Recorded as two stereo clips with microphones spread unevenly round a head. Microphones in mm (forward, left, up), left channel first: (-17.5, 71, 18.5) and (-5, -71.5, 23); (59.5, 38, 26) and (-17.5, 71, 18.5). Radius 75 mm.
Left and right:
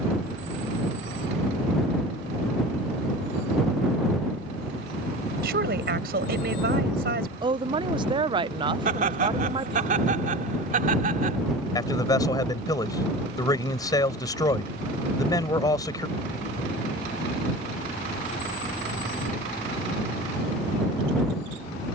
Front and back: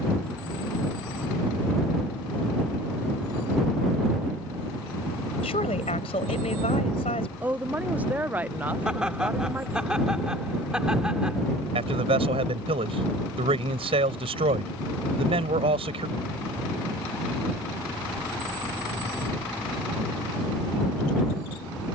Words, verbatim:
Surely, Axel, it may buy in size. Oh, the money was there right enough, and I got it in my pocket. After the vessel had been pillaged, the rigging and sails destroyed, the men were all secured.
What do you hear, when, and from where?
5.4 s a woman speaking: 60° right
7.4 s a woman speaking: 135° right
8.8 s laughter: 120° right
11.8 s a man speaking: 160° left